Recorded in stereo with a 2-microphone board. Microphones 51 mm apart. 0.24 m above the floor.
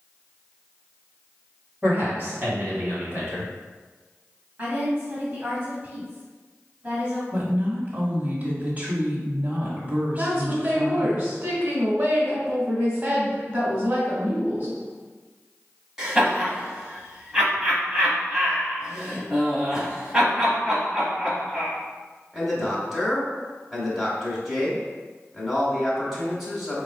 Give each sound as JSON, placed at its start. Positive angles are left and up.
{"t": 1.8, "sound": "a man speaking", "side_deg": -30, "distance_m": 1.7}
{"t": 4.6, "sound": "a woman speaking", "side_deg": -30, "distance_m": 1.5}
{"t": 7.3, "sound": "a woman speaking", "side_deg": -30, "distance_m": 1.3}
{"t": 10.2, "sound": "a woman speaking", "side_deg": -30, "distance_m": 1.3}
{"t": 16.0, "sound": "laughter", "side_deg": -10, "distance_m": 1.4}
{"t": 22.3, "sound": "a man speaking", "side_deg": 5, "distance_m": 1.2}